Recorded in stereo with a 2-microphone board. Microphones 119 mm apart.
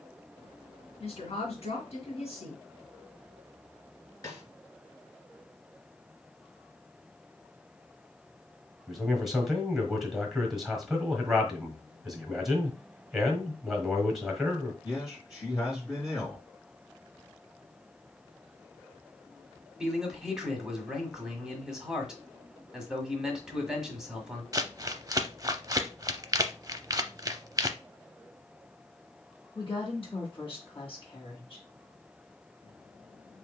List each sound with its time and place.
1.0 s a woman speaking: 60° left (ahead or behind), 2.5 m
4.2 s a snare drum: 30° left (ahead or behind), 2.5 m
8.9 s a man speaking: centre (ahead or behind), 1.4 m
14.8 s a man speaking: 35° left (ahead or behind), 1.9 m
19.8 s a man speaking: 5° right (ahead or behind), 1.5 m
24.5 s crumpling: 30° right (ahead or behind), 0.5 m
29.6 s a woman speaking: 50° left (ahead or behind), 2 m